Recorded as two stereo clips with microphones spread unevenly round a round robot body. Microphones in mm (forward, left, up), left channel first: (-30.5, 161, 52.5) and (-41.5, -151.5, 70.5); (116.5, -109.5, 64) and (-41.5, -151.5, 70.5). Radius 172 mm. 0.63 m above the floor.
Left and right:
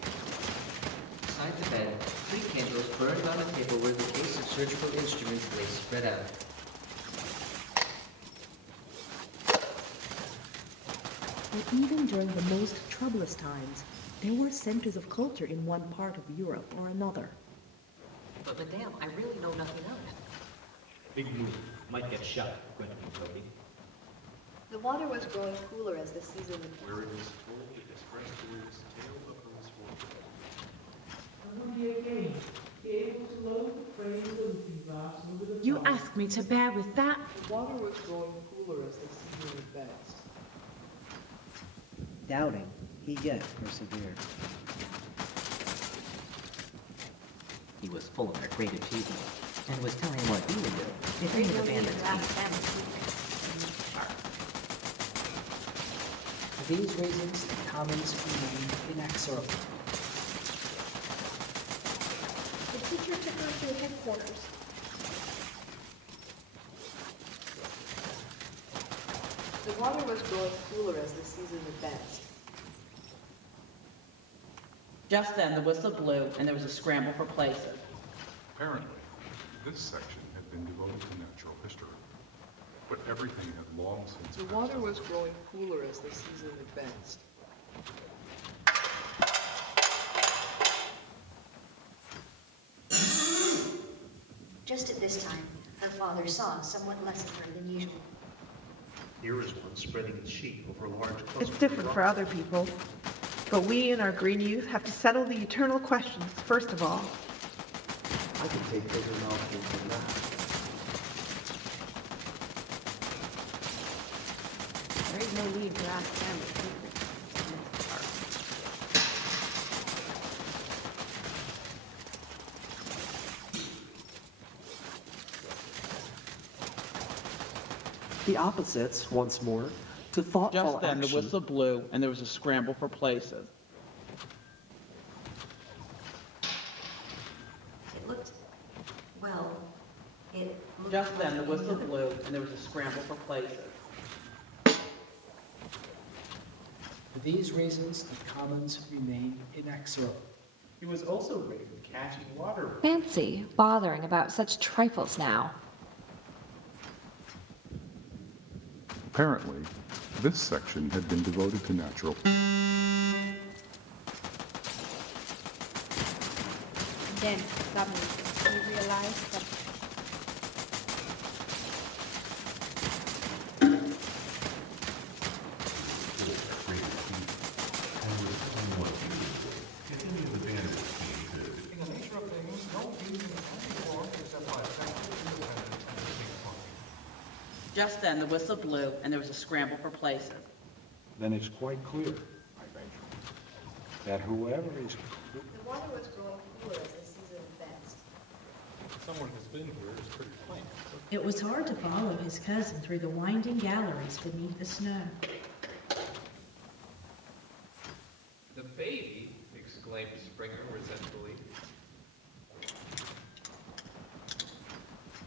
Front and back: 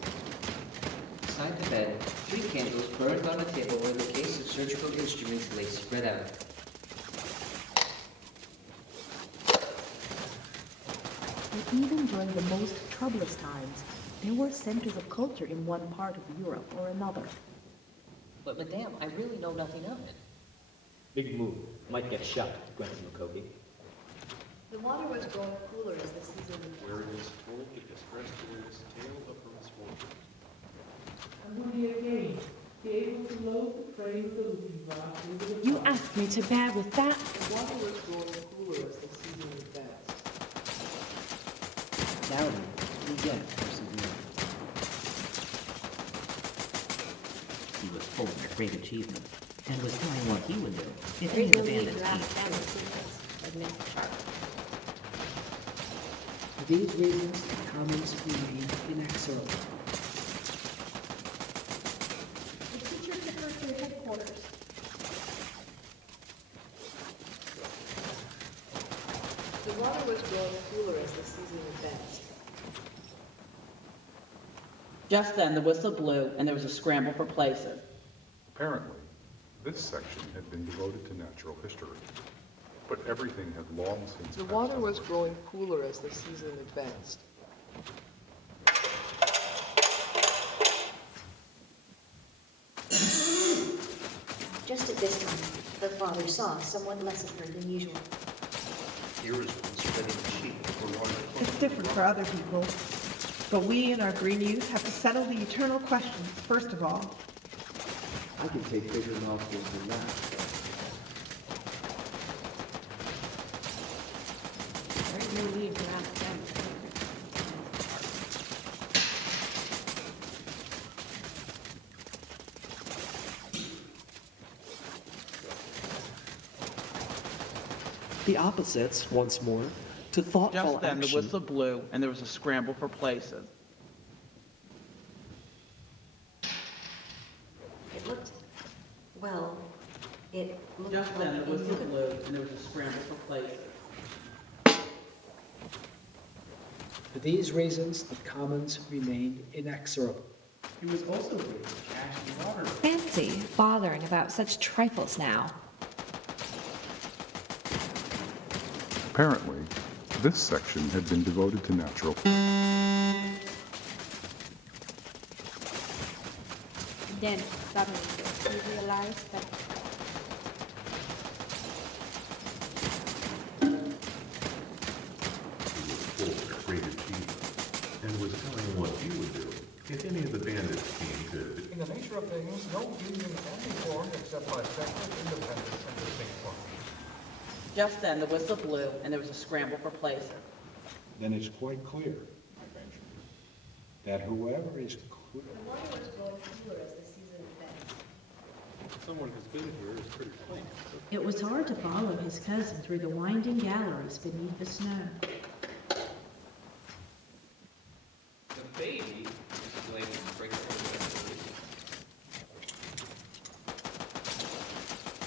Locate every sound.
1.2 s a man speaking: 125° right, 6 m; by 6.3 s 155° right, 4.5 m
7.8 s a crack: 10° right, 1.4 m
11.5 s a woman speaking: 85° left, 0.9 m
18.4 s a man speaking: 115° right, 3.5 m
21.1 s a man speaking: 110° right, 2.5 m
24.7 s a woman speaking: 175° left, 4.5 m
26.8 s a man speaking: 130° right, 5 m
31.4 s a woman speaking: 150° right, 7 m
35.6 s a woman speaking: 135° right, 1.2 m
37.3 s a woman speaking: 155° right, 3 m
42.3 s a man speaking: 40° left, 0.8 m
47.8 s a man speaking: 20° left, 1.4 m
51.3 s a woman speaking: 120° right, 2 m
56.6 s a man speaking: 165° left, 3 m
62.7 s a woman speaking: 150° left, 2.5 m
69.6 s a woman speaking: 170° left, 5 m
75.1 s a woman speaking: 110° right, 1.4 m
78.5 s a man speaking: 90° right, 2.5 m
84.4 s a woman speaking: 40° right, 1.0 m
88.7 s a dropped coin: 110° right, 1.1 m
92.9 s a zipper: 145° right, 8.5 m
94.7 s a woman speaking: 110° right, 6 m
99.2 s a man speaking: 150° right, 4.5 m
101.4 s a woman speaking: 165° left, 1.3 m
108.4 s a man speaking: 155° right, 2.5 m
115.1 s a woman speaking: 160° left, 1.4 m
118.9 s a dropped coin: 175° right, 3 m
123.5 s a clunk: 130° right, 8.5 m
128.3 s a man speaking: 10° left, 0.8 m
130.5 s a woman speaking: 95° left, 0.5 m
136.4 s a dropped coin: 165° left, 5.5 m
137.9 s a woman speaking: 135° right, 6.5 m
140.9 s a woman speaking: 175° left, 2.5 m
144.7 s a snare drum: 85° right, 1.1 m
147.1 s a man speaking: 80° right, 3 m
150.8 s a man speaking: 175° right, 9.5 m
152.8 s a woman speaking: 165° right, 0.8 m
159.1 s a man speaking: 15° right, 0.5 m
162.2 s an alarm: 140° right, 6 m
167.1 s a woman speaking: 35° left, 1.0 m
168.4 s a piano: 45° left, 1.4 m
173.6 s hammering: 135° left, 0.7 m
175.8 s a man speaking: 90° right, 5 m
181.7 s a man speaking: 105° right, 7.5 m
187.8 s a woman speaking: 135° left, 1.6 m
191.2 s a man speaking: 175° right, 1.6 m
195.5 s a woman speaking: 175° right, 9 m
198.9 s a man speaking: 160° right, 3 m
201.1 s a woman speaking: 145° left, 3 m
205.2 s a clap: 110° right, 5.5 m
208.6 s a man speaking: 150° right, 3.5 m
212.6 s crushing: 140° left, 1.7 m